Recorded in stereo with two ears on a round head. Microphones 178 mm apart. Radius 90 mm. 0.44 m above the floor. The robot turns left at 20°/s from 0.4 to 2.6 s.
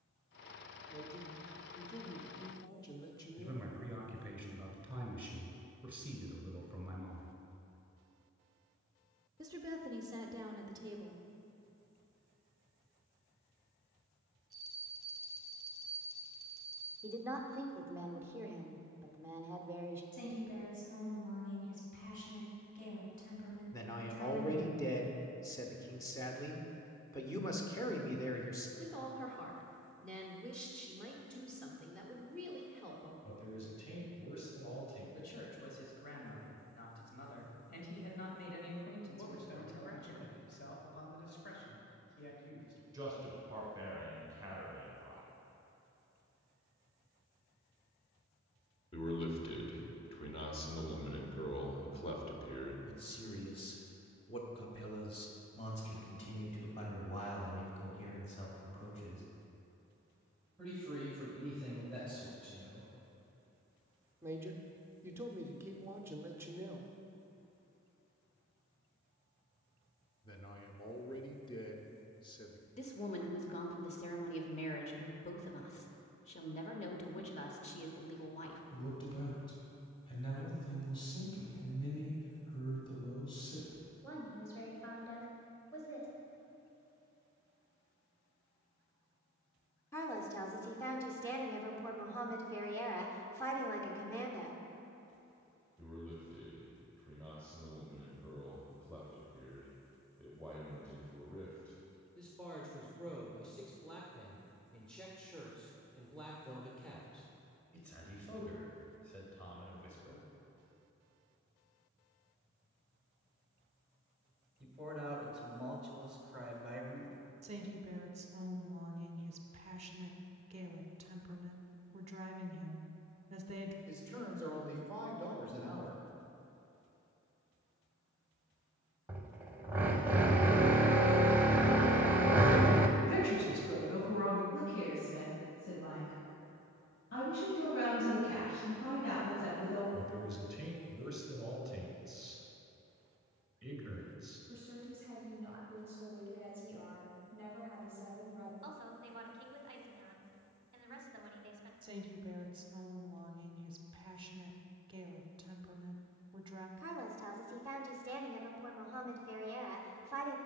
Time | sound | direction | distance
0.9 | a man speaking | 20° left (ahead or behind) | 0.9 m
3.4 | a man speaking | 10° right (ahead or behind) | 1.7 m
9.4 | a woman speaking | 20° right (ahead or behind) | 0.7 m
14.5 | a bell | 20° right (ahead or behind) | 2.5 m
17.0 | a woman speaking | 15° right (ahead or behind) | 0.7 m
20.1 | a woman speaking | 45° left (ahead or behind) | 3 m
23.7 | a man speaking | 20° left (ahead or behind) | 0.9 m
28.8 | a woman speaking | 5° left (ahead or behind) | 1.3 m
33.2 | a man speaking | 35° left (ahead or behind) | 3 m
35.1 | a man speaking | 50° left (ahead or behind) | 2 m
39.1 | a man speaking | 55° left (ahead or behind) | 1.9 m
42.9 | a man speaking | 20° right (ahead or behind) | 1.5 m
48.9 | a man speaking | 30° left (ahead or behind) | 1.2 m
52.8 | a man speaking | 30° left (ahead or behind) | 1.1 m
55.5 | a man speaking | 35° left (ahead or behind) | 2 m
60.6 | a man speaking | 5° left (ahead or behind) | 2.5 m
64.2 | a man speaking | 15° right (ahead or behind) | 0.7 m
70.2 | a man speaking | 25° left (ahead or behind) | 0.7 m
72.8 | a woman speaking | 35° left (ahead or behind) | 1.1 m
78.7 | a man speaking | 25° left (ahead or behind) | 2.5 m
84.0 | a woman speaking | 15° left (ahead or behind) | 2.5 m
89.9 | a woman speaking | 15° left (ahead or behind) | 1.1 m
95.8 | a man speaking | 10° left (ahead or behind) | 1.5 m
102.2 | a man speaking | 5° left (ahead or behind) | 1.1 m
107.7 | a man speaking | 5° left (ahead or behind) | 2 m
114.6 | a man speaking | 5° right (ahead or behind) | 1.6 m
117.4 | a woman speaking | 35° right (ahead or behind) | 0.9 m
123.9 | a man speaking | 15° left (ahead or behind) | 1.6 m
129.1 | a drill | 10° right (ahead or behind) | 0.8 m
133.0 | a woman speaking | 55° left (ahead or behind) | 2.5 m
134.5 | a woman speaking | 50° left (ahead or behind) | 2.5 m
139.9 | a man speaking | centre (ahead or behind) | 2.5 m
144.5 | a woman speaking | 10° right (ahead or behind) | 3 m
148.6 | a woman speaking | 25° right (ahead or behind) | 1.1 m
151.8 | a woman speaking | 25° right (ahead or behind) | 0.8 m
156.8 | a woman speaking | 15° right (ahead or behind) | 0.9 m